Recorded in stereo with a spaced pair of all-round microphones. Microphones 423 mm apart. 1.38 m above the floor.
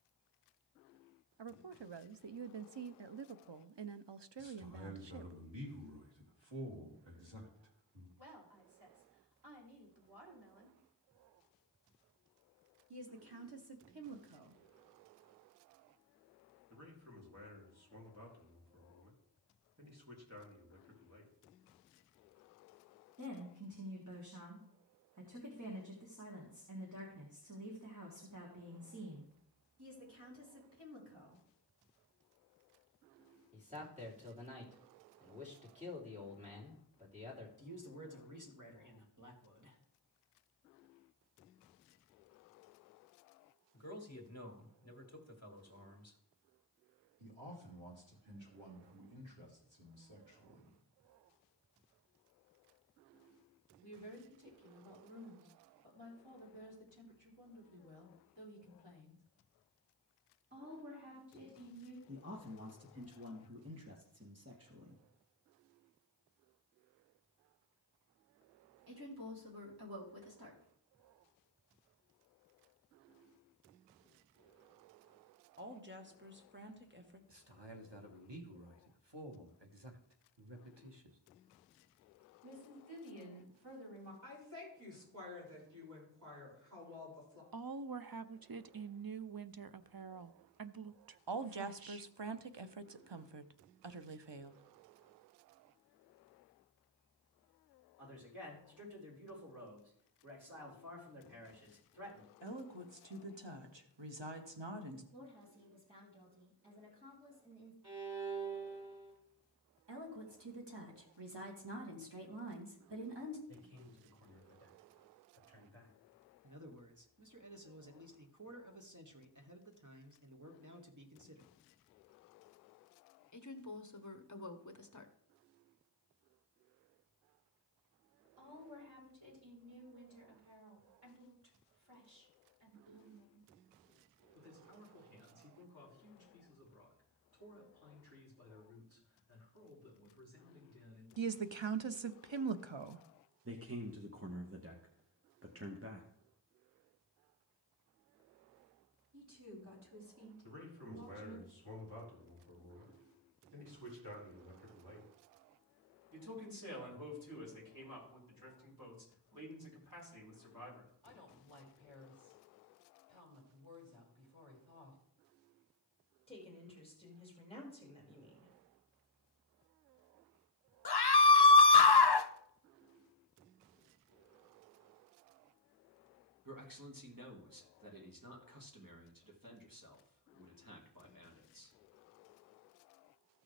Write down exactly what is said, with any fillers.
A report arose that you had been seen at Liverpool in an Australian-bound ship. Voor exact. Well, I says, I needed the watermelon. He is the Countess of Pimlico. The ray from his lantern swung about him for a moment. Then he switched on the electrical light. Then, continued Beauchamp, I took advantage of the silence and the darkness to leave the house without being seen. He is the Countess of Pimlico. He sat there till the night, and wished to kill the old man, but the other... To use the words of a recent writer in Blackwood. The girls he had known never took the fellow's arms. He often wants to pinch one who interests him sexually. We are very particular about rooms, but my father bears the temperature wonderfully well, though he complains. All were half jitty. He often wants to pinch one who interests him sexually. Adrian Bolsover awoke with a start. All Jasper's frantic effort. The style is that of a legal writer, formal, exact, and repetitious. Missus Vivian further remarked, I thank you, Squire, that you inquire how well the flock... All were habited in new winter apparel, and looked... All fresh. Jasper's frantic efforts at comfort utterly failed. Others again, stripped of their beautiful robes, were exiled far from their parishes, threatened. Eloquence to the touch resides not in... Lord Hussey was found guilty as an accomplice in... in Eloquence to the touch resides not in straight lines, but in un... They came to the corner of the deck, but turned back. In other words, Mister Edison was at least a quarter of a century ahead of the times in the work now to be considered. Adrian Bolsover awoke with a start. All were habited in new winter apparel, and looked fresh and blooming. With his powerful hands, he broke off huge pieces of rock, tore up pine trees by their roots, and hurled them with resounding din into... He is the Countess of Pimlico. They came to the corner of the deck, but turned back. He too got to his feet. The ray from his lantern swung about the room for a moment. Then he switched on the electrical light. They took in sail and hove to as they came up with the drifting boats, laden to capacity with survivors. I don't like Paris. Tom let the words out before he thought. Take an interest in his renouncing them, you mean? Your Excellency knows that it is not customary to defend yourself when attacked by bandits.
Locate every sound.
1.4 s a woman speaking: 70° right (ahead or behind), 0.5 m
4.4 s a man speaking: 85° right, 3 m
8.2 s a woman speaking: 65° right (ahead or behind), 3 m
12.9 s a woman speaking: 60° right (ahead or behind), 0.9 m
16.7 s a man speaking: 35° right (ahead or behind), 2.5 m
23.2 s a woman speaking: 40° right (ahead or behind), 1.6 m
29.8 s a woman speaking: 65° right (ahead or behind), 4.5 m
33.5 s a man speaking: 15° right (ahead or behind), 3 m
37.6 s a man speaking: 45° right (ahead or behind), 2 m
43.7 s a man speaking: 35° left (ahead or behind), 1.9 m
47.2 s a man speaking: 85° right, 4 m
53.8 s a woman speaking: 80° right, 4 m
60.5 s a woman speaking: 25° right (ahead or behind), 4 m
62.1 s a man speaking: 35° right (ahead or behind), 2.5 m
68.9 s a woman speaking: 55° right (ahead or behind), 3.5 m
75.6 s a woman speaking: 25° right (ahead or behind), 1.4 m
77.3 s a man speaking: 70° right (ahead or behind), 1.4 m
82.4 s a woman speaking: 65° right (ahead or behind), 7 m
84.2 s a woman speaking: 45° right (ahead or behind), 6 m
87.5 s a woman speaking: 55° right (ahead or behind), 0.5 m
91.3 s a woman speaking: 70° right (ahead or behind), 0.6 m
98.0 s a man speaking: 45° right (ahead or behind), 5 m
102.4 s a woman speaking: 75° right (ahead or behind), 1.3 m
105.1 s a woman speaking: 20° right (ahead or behind), 2.5 m
107.8 s a violin: 65° right (ahead or behind), 4 m
109.9 s a woman speaking: 70° right (ahead or behind), 2.5 m
113.5 s a man speaking: 85° right, 5 m
116.4 s a man speaking: 40° right (ahead or behind), 1.3 m
123.3 s a woman speaking: 40° left (ahead or behind), 1.0 m
128.4 s a woman speaking: 65° right (ahead or behind), 7 m
134.3 s a man speaking: 60° right (ahead or behind), 5 m
141.2 s a woman speaking: 85° right, 0.6 m
143.4 s a man speaking: 30° right (ahead or behind), 0.9 m
149.1 s a woman speaking: 60° right (ahead or behind), 5 m
150.4 s a man speaking: 65° right (ahead or behind), 5 m
156.1 s a man speaking: 50° right (ahead or behind), 5 m
161.0 s a woman speaking: 80° right, 4.5 m
166.3 s a woman speaking: 15° left (ahead or behind), 2.5 m
170.8 s a scream: 60° left (ahead or behind), 0.8 m
176.4 s a man speaking: 50° right (ahead or behind), 1.9 m